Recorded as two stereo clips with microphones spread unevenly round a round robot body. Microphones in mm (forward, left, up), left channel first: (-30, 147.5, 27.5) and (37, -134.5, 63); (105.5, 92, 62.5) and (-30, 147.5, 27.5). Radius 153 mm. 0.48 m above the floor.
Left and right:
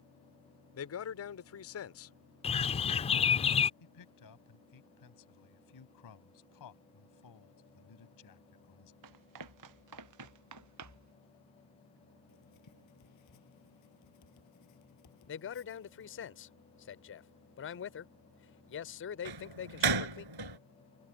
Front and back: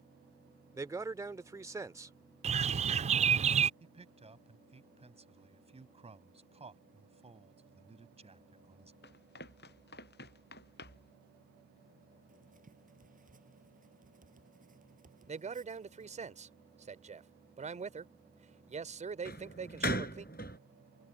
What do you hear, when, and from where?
0.7 s a man speaking: 100° left
2.4 s a bird: 165° left
3.8 s a man speaking: 115° left
9.0 s running footsteps: 55° right; by 11.2 s 40° right
12.3 s writing: 130° left
15.3 s a man speaking: 140° left
19.2 s a door slam: 75° right